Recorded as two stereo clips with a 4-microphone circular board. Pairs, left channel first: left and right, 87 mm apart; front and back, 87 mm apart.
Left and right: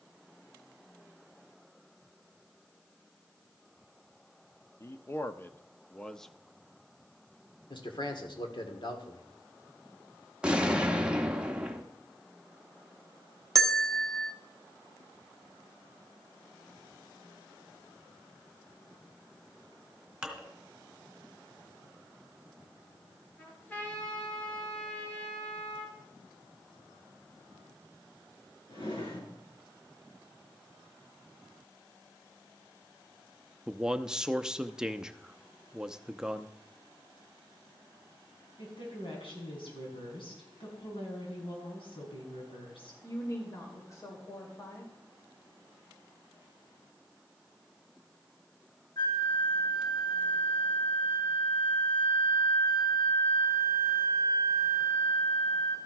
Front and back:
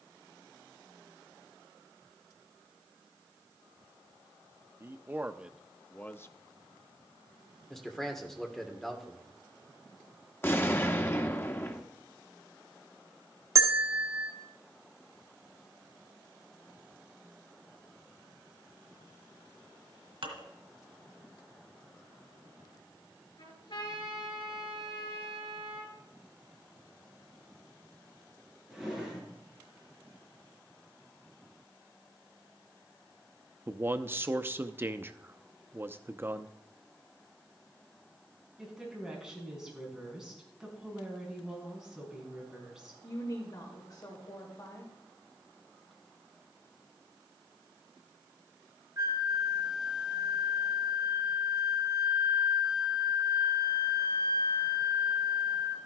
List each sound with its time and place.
4.8 s a man speaking: 135° left, 0.7 m; by 6.3 s 5° left, 0.6 m
7.7 s a man speaking: 85° left, 2.0 m
10.4 s an explosion: 25° right, 1.0 m
13.6 s a bell: 175° left, 1.3 m
20.2 s dishes clattering: 170° right, 2.5 m
23.4 s a trumpet: 20° left, 3.5 m
28.7 s a drawer: 90° left, 6.5 m
33.7 s a man speaking: 160° right, 0.6 m
38.6 s a woman speaking: 95° left, 5.5 m
43.0 s a woman speaking: 40° left, 3.5 m
49.0 s a flute: 125° left, 1.4 m